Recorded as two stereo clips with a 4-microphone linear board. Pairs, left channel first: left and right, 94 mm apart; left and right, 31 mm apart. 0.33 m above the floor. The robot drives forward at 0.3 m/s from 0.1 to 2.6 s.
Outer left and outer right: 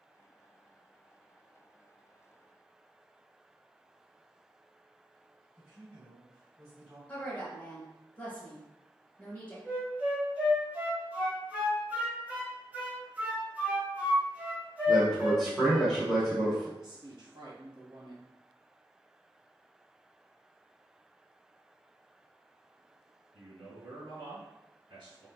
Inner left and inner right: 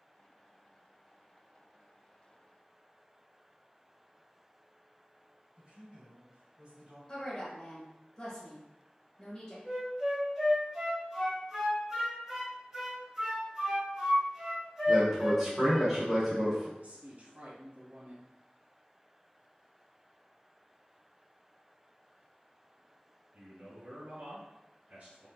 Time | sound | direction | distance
5.6 | a man speaking | 20° right (ahead or behind) | 2.0 m
7.1 | a woman speaking | 20° left (ahead or behind) | 0.9 m
9.7 | a flute | 15° right (ahead or behind) | 1.0 m
14.9 | a man speaking | 5° left (ahead or behind) | 1.7 m
16.8 | a woman speaking | 60° right (ahead or behind) | 1.6 m
23.3 | a man speaking | 50° right (ahead or behind) | 1.4 m